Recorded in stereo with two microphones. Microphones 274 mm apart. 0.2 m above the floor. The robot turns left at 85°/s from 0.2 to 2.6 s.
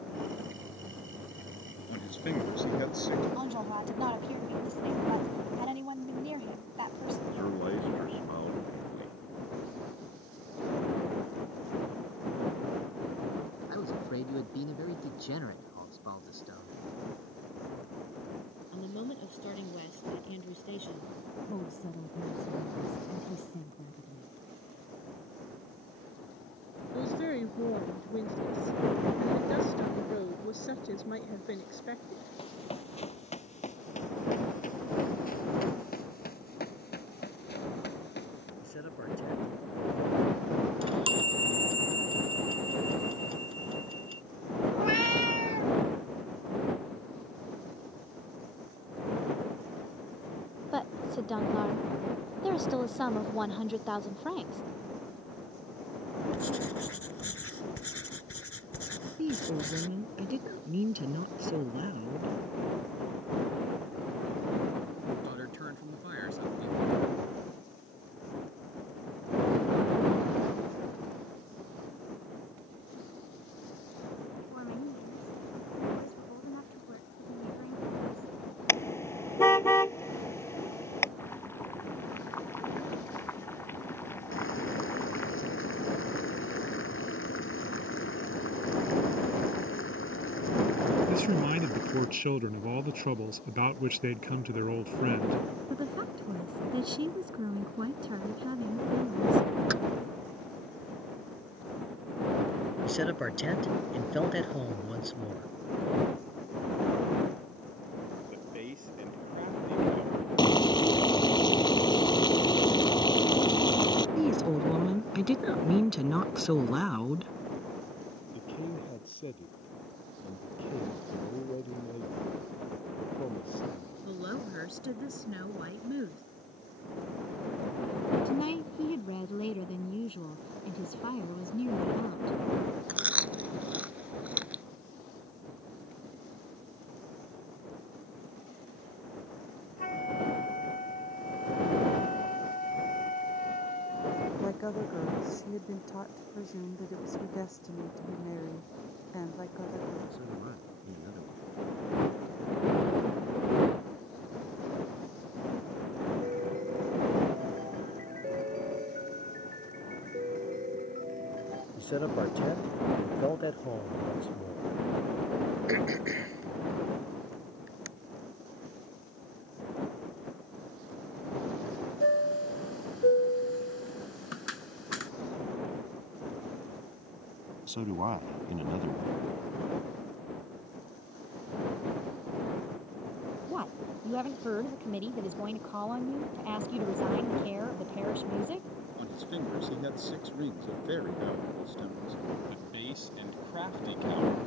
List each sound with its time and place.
1.9 s a man speaking: 75° left; by 3.2 s 15° left
3.4 s a woman speaking: 20° right (ahead or behind)
7.3 s a man speaking: 60° left (ahead or behind)
13.7 s a man speaking: 80° left
18.7 s a woman speaking: 55° left (ahead or behind)
21.4 s a woman speaking: 30° left (ahead or behind)
26.9 s a woman speaking: 45° left (ahead or behind)
32.4 s running footsteps: 20° left (ahead or behind); by 38.5 s 40° left (ahead or behind)
38.6 s a man speaking: 70° left (ahead or behind)
40.8 s a chime: 20° right (ahead or behind)
44.8 s a cat meowing: 85° left
50.7 s a woman speaking: centre (ahead or behind)
56.3 s writing: 60° left (ahead or behind)
59.2 s a woman speaking: 35° right (ahead or behind)
65.2 s a man speaking: 50° right (ahead or behind)
74.4 s a woman speaking: 75° left (ahead or behind)
78.7 s a car horn: 10° left (ahead or behind)
81.2 s boiling: 10° left (ahead or behind)
84.3 s boiling: 50° left (ahead or behind)
91.1 s a man speaking: 35° right (ahead or behind)
95.7 s a woman speaking: 20° right (ahead or behind)
99.7 s keys jangling: 65° right (ahead or behind)
102.8 s a man speaking: centre (ahead or behind)
108.3 s a man speaking: 30° right (ahead or behind)
110.4 s boiling: 15° left (ahead or behind)
114.2 s a woman speaking: centre (ahead or behind)
118.3 s a man speaking: 20° left (ahead or behind)
124.0 s a woman speaking: 50° right (ahead or behind)
128.2 s a woman speaking: 20° left (ahead or behind)
132.9 s chewing: 5° right (ahead or behind)
139.8 s a flute: 30° left (ahead or behind)
144.4 s a woman speaking: 15° left (ahead or behind)
150.1 s a man speaking: 50° right (ahead or behind)
156.2 s a piano: 30° right (ahead or behind)
161.8 s a man speaking: 20° left (ahead or behind)
165.7 s throat clearing: 55° right (ahead or behind)
172.0 s a chime: 65° left (ahead or behind)
177.7 s a man speaking: 25° right (ahead or behind)
183.5 s a woman speaking: 5° right (ahead or behind)
189.0 s a man speaking: 50° right (ahead or behind)
192.5 s a man speaking: 20° right (ahead or behind)